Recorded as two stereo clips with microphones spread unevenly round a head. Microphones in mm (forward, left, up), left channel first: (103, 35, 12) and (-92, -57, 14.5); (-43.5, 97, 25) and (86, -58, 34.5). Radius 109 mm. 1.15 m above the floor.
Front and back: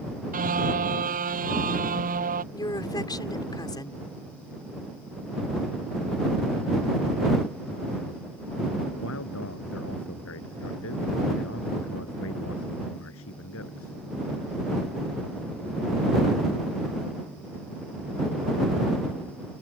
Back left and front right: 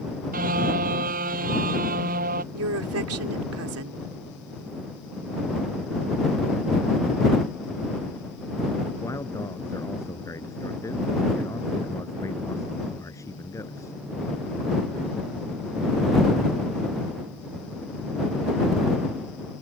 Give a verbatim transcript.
Your affectionate cousin. Wild dogs are also very destructive and often cause great loss to our sheep and goats.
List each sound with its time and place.
0.3 s a car horn: 105° right
2.5 s a woman speaking: 45° right
9.0 s a man speaking: 55° left